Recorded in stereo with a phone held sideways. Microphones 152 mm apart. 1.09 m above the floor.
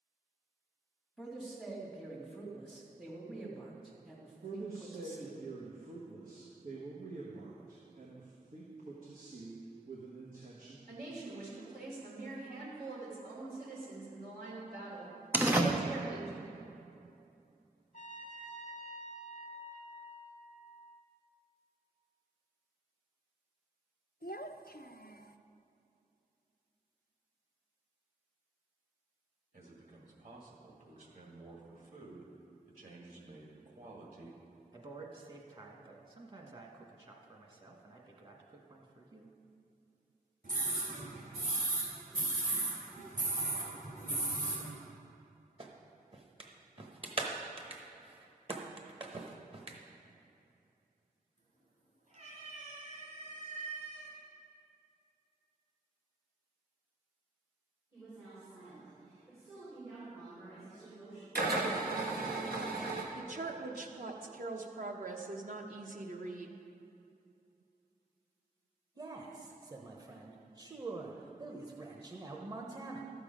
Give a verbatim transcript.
Further stay appearing fruitless, they were re-embarked, and the fleet put to sea. Appearing fruitless, they were re-embarked, and the fleet put to sea with an intention. A nation which can place a mere handful of its own citizens in the line of battle. As it becomes possible to expend more for food, the change is made in quality. I borrowed to save time, but sometimes I cook a chop for myself, and I'd be glad to cook one for you. He was now silent, but still looking down upon her as he stood motionless. The chart which plots Carol's progress is not easy to read. Yes, said my friend. Sure, Lily's ranching out in Montana.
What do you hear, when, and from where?
1.2 s a man speaking: centre (ahead or behind), 2.5 m
4.4 s a man speaking: 55° right (ahead or behind), 1.3 m
10.9 s a woman speaking: 75° right (ahead or behind), 3 m
15.3 s a door slam: 10° right (ahead or behind), 0.8 m
17.9 s a trumpet: 50° left (ahead or behind), 1.0 m
24.2 s a child speaking: 75° left (ahead or behind), 0.5 m
29.5 s a man speaking: 55° right (ahead or behind), 1.9 m
34.7 s a man speaking: 30° right (ahead or behind), 1.3 m
40.4 s a scream: 65° right (ahead or behind), 3 m
45.6 s a clap: 40° right (ahead or behind), 1.0 m
51.4 s a cat meowing: 55° right (ahead or behind), 3 m
57.9 s a woman speaking: 20° right (ahead or behind), 4 m
61.4 s a drill: 75° right (ahead or behind), 1.3 m
63.1 s a woman speaking: 60° right (ahead or behind), 0.9 m
69.0 s a man speaking: 25° right (ahead or behind), 0.9 m